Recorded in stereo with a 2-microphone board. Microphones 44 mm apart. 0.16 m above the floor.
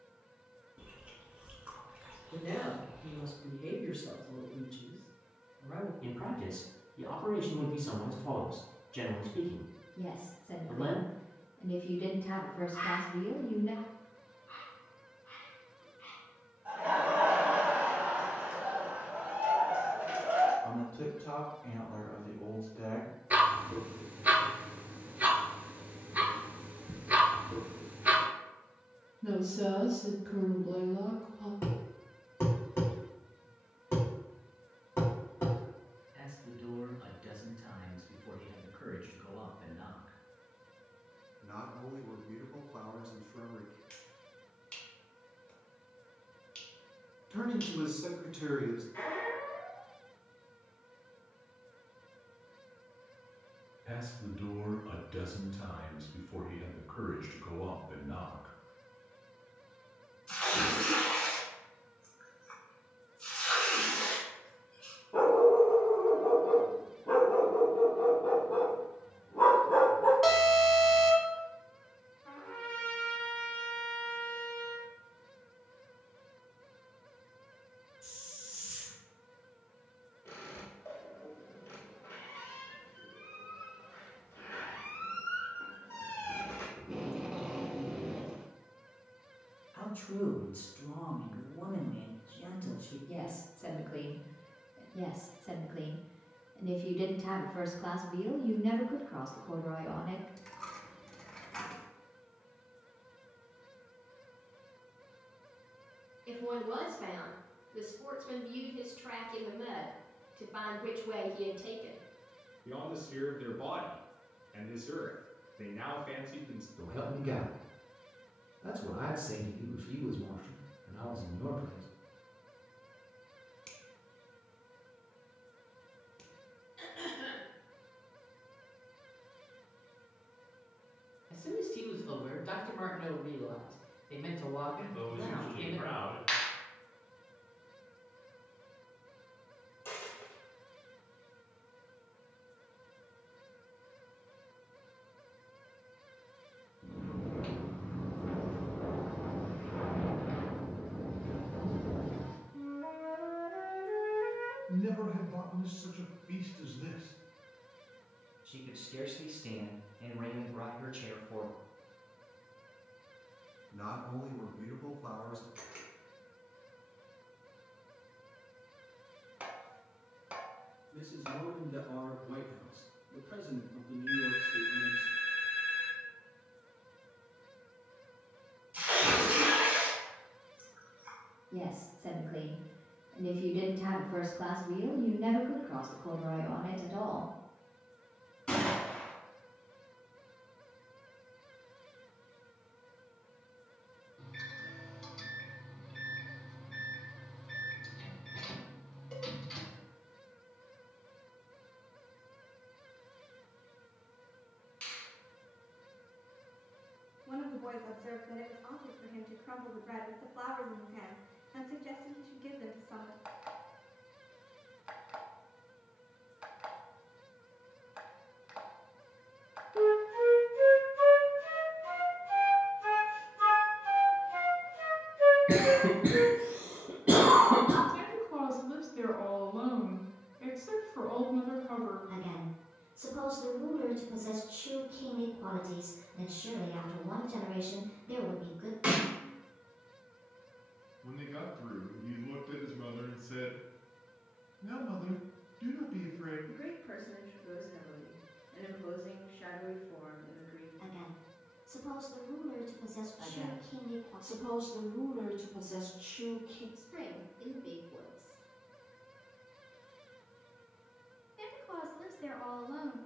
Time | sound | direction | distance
0.8 | chewing | 35° right (ahead or behind) | 1.2 m
2.3 | a woman speaking | 20° left (ahead or behind) | 1.5 m
6.0 | a man speaking | 20° left (ahead or behind) | 1.8 m
10.0 | a woman speaking | 45° left (ahead or behind) | 1.8 m
12.7 | a bird | 40° left (ahead or behind) | 1.2 m
16.6 | laughter | 45° right (ahead or behind) | 1.4 m
20.6 | a man speaking | 50° left (ahead or behind) | 1.9 m
23.3 | ticking | 40° right (ahead or behind) | 0.5 m
29.2 | a woman speaking | 10° right (ahead or behind) | 1.2 m
31.6 | a thud | 60° left (ahead or behind) | 1.4 m
36.1 | a man speaking | 25° right (ahead or behind) | 1.7 m
41.4 | a man speaking | 20° right (ahead or behind) | 1.0 m
43.9 | a finger snap | 25° left (ahead or behind) | 1.1 m
47.3 | a man speaking | 15° right (ahead or behind) | 1.3 m
48.9 | a squeak | 55° left (ahead or behind) | 1.8 m
53.9 | a man speaking | centre (ahead or behind) | 1.3 m
60.3 | tearing paper | 20° left (ahead or behind) | 1.5 m
65.1 | a dog barking | 40° left (ahead or behind) | 1.2 m
70.2 | an alarm | centre (ahead or behind) | 0.7 m
72.2 | a trumpet | 40° left (ahead or behind) | 1.1 m
78.0 | a hiss | 15° right (ahead or behind) | 1.5 m
80.2 | a squeak | 70° left (ahead or behind) | 1.6 m
86.8 | tape being pulled | 15° right (ahead or behind) | 0.6 m
89.7 | a man speaking | 45° left (ahead or behind) | 1.4 m
93.1 | a woman speaking | 25° left (ahead or behind) | 1.2 m
94.9 | a woman speaking | centre (ahead or behind) | 1.2 m
100.3 | a dropped coin | 15° left (ahead or behind) | 0.6 m
106.3 | a woman speaking | 30° right (ahead or behind) | 1.2 m
112.7 | a man speaking | 20° right (ahead or behind) | 1.0 m
116.8 | a man speaking | 25° right (ahead or behind) | 1.4 m
123.7 | a finger snap | 15° left (ahead or behind) | 0.9 m
126.8 | throat clearing | 20° left (ahead or behind) | 1.7 m
131.3 | a man speaking | 30° left (ahead or behind) | 1.2 m
134.8 | a man speaking | 20° left (ahead or behind) | 1.5 m
136.3 | a clap | 20° left (ahead or behind) | 1.5 m
139.8 | a dropped coin | 60° left (ahead or behind) | 1.4 m
146.8 | snoring | 30° left (ahead or behind) | 1.7 m
152.5 | a flute | 15° left (ahead or behind) | 1.0 m
154.7 | a man speaking | 20° right (ahead or behind) | 2.0 m
158.4 | a man speaking | 25° right (ahead or behind) | 1.2 m
163.7 | a man speaking | 5° left (ahead or behind) | 1.5 m
165.6 | a camera shutter | 25° right (ahead or behind) | 1.5 m
169.4 | tapping | 35° right (ahead or behind) | 0.5 m
170.9 | a man speaking | 45° right (ahead or behind) | 2.0 m
174.1 | a phone ringing | 50° right (ahead or behind) | 1.1 m
178.7 | tearing paper | 45° right (ahead or behind) | 1.2 m
181.5 | a woman speaking | 30° right (ahead or behind) | 1.6 m
188.5 | a gunshot | 25° left (ahead or behind) | 1.7 m
194.2 | a microwave | 10° left (ahead or behind) | 0.8 m
199.1 | a cowbell | 20° left (ahead or behind) | 0.6 m
204.8 | a finger snap | 30° left (ahead or behind) | 1.4 m
207.3 | a woman speaking | 5° right (ahead or behind) | 1.2 m
213.2 | an alarm clock | 25° right (ahead or behind) | 0.7 m
219.8 | a flute | 60° right (ahead or behind) | 1.7 m
225.5 | a cough | 30° right (ahead or behind) | 1.8 m
227.9 | a woman speaking | centre (ahead or behind) | 1.1 m
232.1 | a woman speaking | 40° right (ahead or behind) | 1.6 m
238.8 | a snare drum | 30° right (ahead or behind) | 1.3 m
241.0 | a man speaking | 5° right (ahead or behind) | 1.4 m
246.5 | a woman speaking | 35° left (ahead or behind) | 1.5 m
250.8 | a woman speaking | 10° left (ahead or behind) | 1.1 m
253.2 | a woman speaking | 25° right (ahead or behind) | 1.7 m
256.8 | a woman speaking | 15° right (ahead or behind) | 1.5 m
261.4 | a woman speaking | 10° left (ahead or behind) | 1.0 m